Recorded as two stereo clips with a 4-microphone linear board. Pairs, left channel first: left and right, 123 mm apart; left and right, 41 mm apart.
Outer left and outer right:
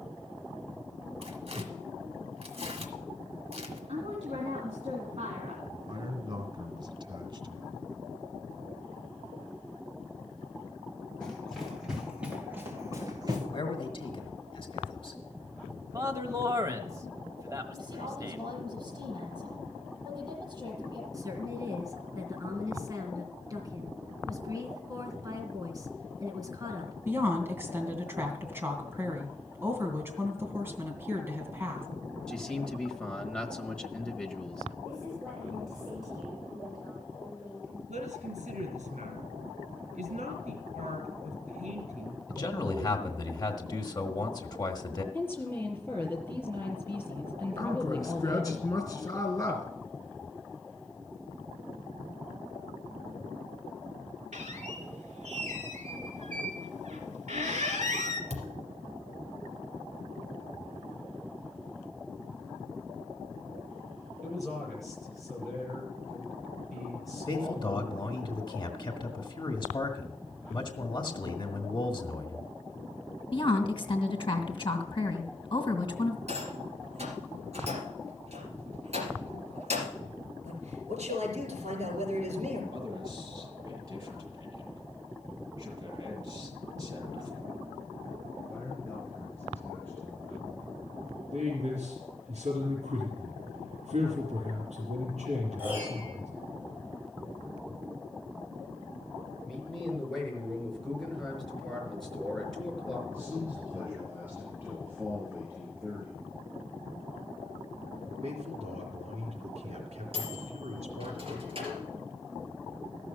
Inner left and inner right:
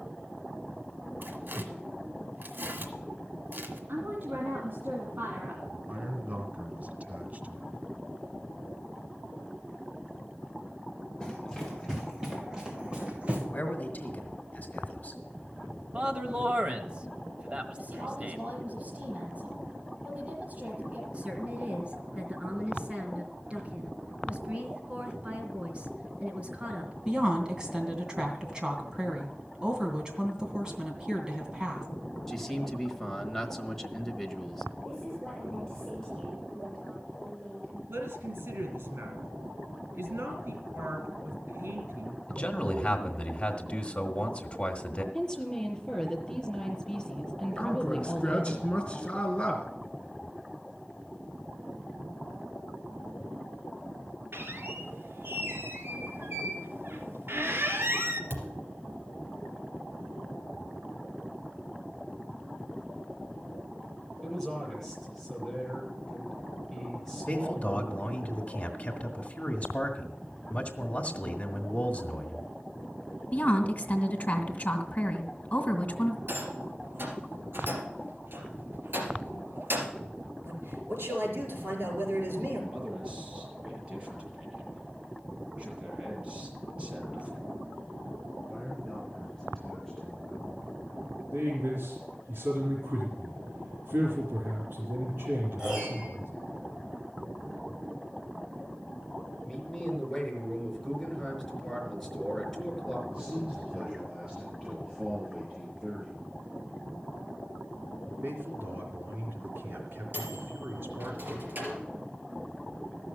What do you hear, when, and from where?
1.2 s tearing paper: 60° right (ahead or behind), 1.8 m
3.9 s a woman speaking: 60° right (ahead or behind), 2 m
5.9 s a man speaking: 40° right (ahead or behind), 1.6 m
11.2 s running footsteps: 5° left (ahead or behind), 4.5 m; by 13.4 s 35° right (ahead or behind), 3 m
13.5 s a man speaking: 45° left (ahead or behind), 1.4 m
15.9 s a man speaking: 30° right (ahead or behind), 1.3 m
17.7 s a woman speaking: 35° right (ahead or behind), 7.5 m
21.1 s a woman speaking: 30° right (ahead or behind), 3 m
27.1 s a woman speaking: 20° right (ahead or behind), 2.5 m
32.3 s a man speaking: 5° left (ahead or behind), 1.3 m
34.8 s a woman speaking: centre (ahead or behind), 6.5 m
37.9 s a man speaking: 75° right (ahead or behind), 4 m
42.3 s a man speaking: 35° left (ahead or behind), 1.4 m
45.1 s a woman speaking: 15° left (ahead or behind), 5.5 m
47.6 s a man speaking: 25° left (ahead or behind), 3 m
54.3 s a squeak: 75° right (ahead or behind), 2.5 m
58.3 s a thud: 65° right (ahead or behind), 2.5 m
64.2 s a man speaking: centre (ahead or behind), 8 m
67.3 s a man speaking: 40° left (ahead or behind), 1.7 m
73.3 s a woman speaking: 35° left (ahead or behind), 2.0 m
76.3 s a rattle: 65° right (ahead or behind), 2.5 m
80.4 s a man speaking: 65° right (ahead or behind), 5 m
82.7 s a man speaking: 25° right (ahead or behind), 7 m
88.5 s a man speaking: 15° left (ahead or behind), 5 m
91.3 s a man speaking: 65° right (ahead or behind), 3.5 m
95.6 s a piano: 15° right (ahead or behind), 7 m
99.4 s a man speaking: 5° left (ahead or behind), 4.5 m
103.1 s a man speaking: 15° right (ahead or behind), 6.5 m
108.2 s a man speaking: 70° right (ahead or behind), 3.5 m
110.1 s a microwave: 50° right (ahead or behind), 4 m